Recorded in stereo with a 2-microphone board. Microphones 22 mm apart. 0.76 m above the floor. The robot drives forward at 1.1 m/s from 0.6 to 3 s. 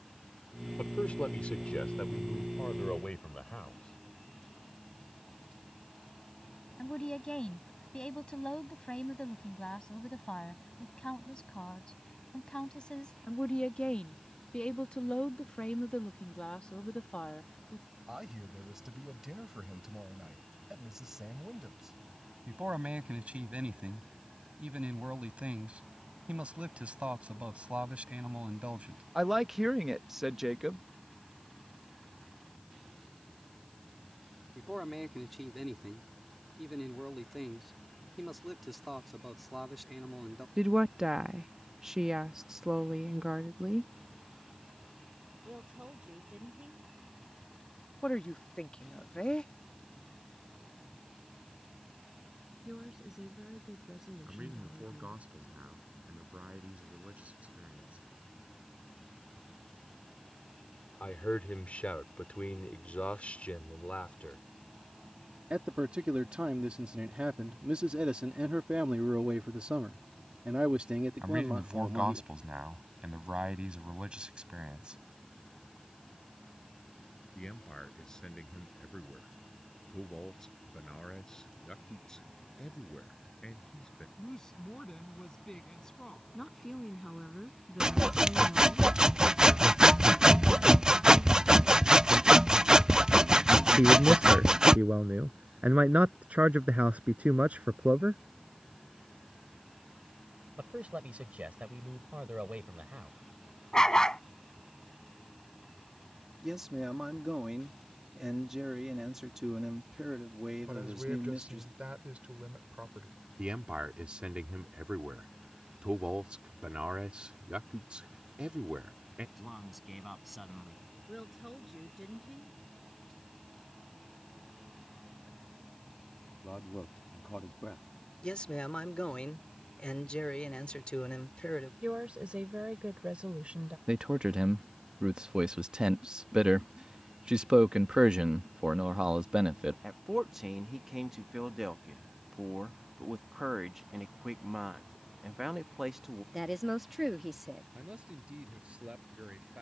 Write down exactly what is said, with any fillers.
But first let me suggest that we move farther away from the house. And would he again be able to load the frame of the looking-glass over the fire with countless cards and countesses? And would he again be able to load the frame of the looking-glass over the fire with... I hear there is to be a dinner for him tomorrow night at Missus Sam Wyndham's. Before a man can achieve anything, even in worldly things, he must lift his thoughts above slavish animal indulgence. I like hearing it, said Jacob. Before a man can achieve anything, even in worldly things, he must lift his thoughts above slavish animal indulgence. Did what die? She asked slowly and guardedly. Will told you, didn't he? What are you thinking of, eh? Yours is a very good resolution. I'm reading the four Gospels now, and the varieties of religious experience. I heard him shout between exhaustion and laughter. At the particular time this incident happened, Missus Edison and her family were away for the summer, and I was staying at the I'm reading the four Gospels now, and the varieties of religious experience. The Empire is sending him everywhere. Cobalt, Benares, Yakutsk, everywhere. And he's been... Moose Morden was big and strong. Not feeling, however, the... He would miss her, he well knew. And might not the charge of the house be too much for Clover? But first let me suggest that we move farther away from the house. Yes, ma'am, I'm going. And Jerry, in answer to an imperative wave of his new mistress... That is to limit property. The Empire is sending him everywhere. Tobolsk, Benares, Yakutsk, everywhere. And lungs gave up suddenly. Will told you, didn't he? Rod looked and caught his breath. Yes, ma'am, I'm going. And Jerry, in answer to an imperative... Yours is a very good resolution. They tortured him. Ruth's voice was tense, bitter. She spoke in Persian for Norhala's benefit. At fourteen, he came to Philadelphia, poor, but with courage and a quick mind, and found a place to work. That is most true, he said. I must indeed have slept very fast.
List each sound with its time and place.
0.8 s a man speaking: 75° left (ahead or behind); by 4.0 s 40° left (ahead or behind)
6.8 s a woman speaking: 40° left (ahead or behind)
13.2 s a woman speaking: 50° left (ahead or behind)
18.1 s a man speaking: 20° right (ahead or behind)
22.5 s a man speaking: 65° right (ahead or behind)
29.1 s a woman speaking: 10° right (ahead or behind)
34.5 s a man speaking: centre (ahead or behind)
40.6 s a woman speaking: 20° right (ahead or behind)
45.5 s a woman speaking: 60° right (ahead or behind)
48.0 s a woman speaking: 40° left (ahead or behind)
52.6 s a woman speaking: 20° right (ahead or behind)
54.3 s a man speaking: 85° right
61.0 s a man speaking: 75° left (ahead or behind)
65.5 s a man speaking: 60° right (ahead or behind)
71.2 s a man speaking: 45° right (ahead or behind)
77.3 s a man speaking: 25° left (ahead or behind)
84.2 s a woman speaking: 25° left (ahead or behind)
86.3 s a woman speaking: 5° left (ahead or behind)
87.8 s sawing: 30° right (ahead or behind)
93.8 s a man speaking: 80° right
100.6 s a man speaking: 80° right
103.7 s a dog barking: 30° left (ahead or behind)
106.4 s a man speaking: 20° right (ahead or behind)
110.7 s a man speaking: 65° right (ahead or behind)
113.4 s a man speaking: 50° right (ahead or behind)
119.4 s a man speaking: 5° right (ahead or behind)
121.1 s a woman speaking: centre (ahead or behind)
126.4 s a man speaking: 50° left (ahead or behind)
128.2 s a man speaking: 50° left (ahead or behind)
131.8 s a woman speaking: 55° right (ahead or behind)
133.9 s a man speaking: 40° right (ahead or behind)
139.8 s a man speaking: 15° right (ahead or behind)
146.3 s a woman speaking: 10° right (ahead or behind)
147.7 s a man speaking: 55° right (ahead or behind)